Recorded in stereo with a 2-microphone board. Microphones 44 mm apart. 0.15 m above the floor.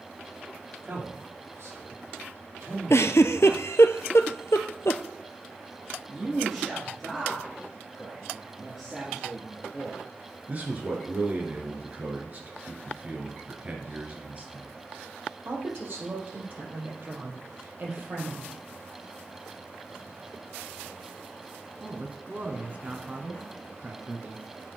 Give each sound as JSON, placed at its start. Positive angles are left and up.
{"t": 0.8, "sound": "a man speaking", "side_deg": -60, "distance_m": 4.5}
{"t": 2.9, "sound": "a giggle", "side_deg": 75, "distance_m": 0.6}
{"t": 6.1, "sound": "a man speaking", "side_deg": -5, "distance_m": 3.0}
{"t": 10.5, "sound": "a man speaking", "side_deg": -30, "distance_m": 2.5}
{"t": 15.4, "sound": "a woman speaking", "side_deg": -45, "distance_m": 3.5}
{"t": 21.8, "sound": "a man speaking", "side_deg": -30, "distance_m": 1.4}